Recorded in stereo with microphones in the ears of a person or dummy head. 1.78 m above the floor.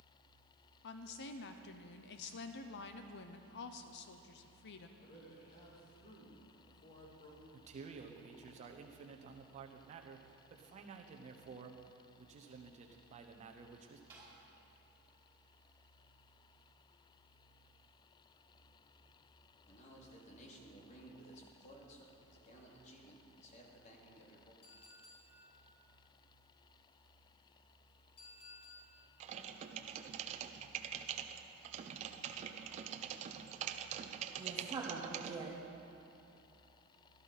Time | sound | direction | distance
0.8 | a woman speaking | 70° left (ahead or behind) | 0.7 m
5.0 | a man speaking | 35° left (ahead or behind) | 3 m
7.5 | a man speaking | 45° right (ahead or behind) | 1.1 m
14.1 | tapping | 10° right (ahead or behind) | 5.5 m
19.7 | a man speaking | 50° left (ahead or behind) | 2.5 m
24.6 | a clink | 40° left (ahead or behind) | 4.5 m
29.2 | typing on a keyboard | 35° right (ahead or behind) | 0.9 m
34.4 | a woman speaking | 25° right (ahead or behind) | 1.2 m